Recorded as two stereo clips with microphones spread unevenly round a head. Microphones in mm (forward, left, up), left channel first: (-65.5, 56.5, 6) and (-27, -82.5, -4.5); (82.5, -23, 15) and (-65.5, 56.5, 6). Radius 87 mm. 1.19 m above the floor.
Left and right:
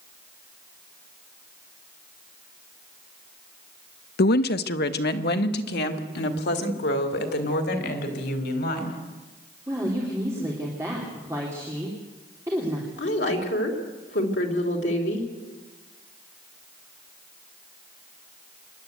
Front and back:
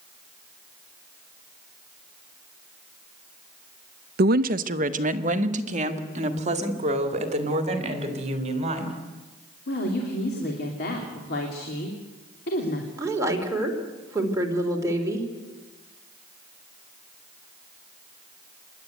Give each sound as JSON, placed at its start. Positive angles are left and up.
{"t": 4.2, "sound": "a woman speaking", "azimuth_deg": 115, "distance_m": 0.6}
{"t": 9.7, "sound": "a woman speaking", "azimuth_deg": 0, "distance_m": 3.0}
{"t": 13.0, "sound": "a woman speaking", "azimuth_deg": 80, "distance_m": 3.0}